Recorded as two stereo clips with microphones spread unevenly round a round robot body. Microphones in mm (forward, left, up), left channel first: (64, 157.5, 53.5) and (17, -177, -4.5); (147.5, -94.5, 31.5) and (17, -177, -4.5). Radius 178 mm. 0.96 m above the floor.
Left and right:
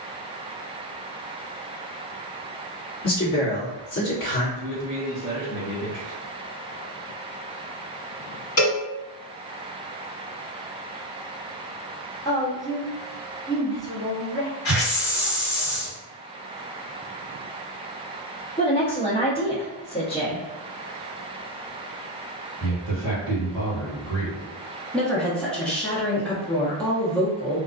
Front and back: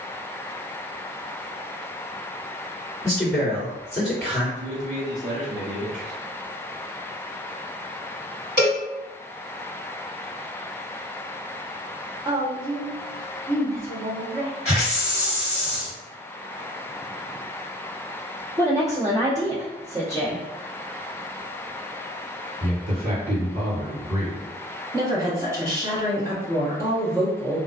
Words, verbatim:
mister Barrel, such a kind. Two or three of these letters may be of interest. Oh, you, you miserable wretch. What an excellent idea, said Jay. Yet the fact didn't bother him greatly. Never had such a shattering uproar, all vocal,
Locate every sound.
3.0 s a man speaking: 135° left, 1.5 m
4.6 s a man speaking: 145° right, 1.6 m
8.6 s a cowbell: 155° left, 1.7 m
12.2 s a woman speaking: 170° left, 0.6 m
14.7 s a hiss: 145° left, 1.4 m
18.6 s a woman speaking: 160° left, 1.0 m
22.6 s a man speaking: 160° left, 1.5 m
24.9 s a woman speaking: straight behind, 0.6 m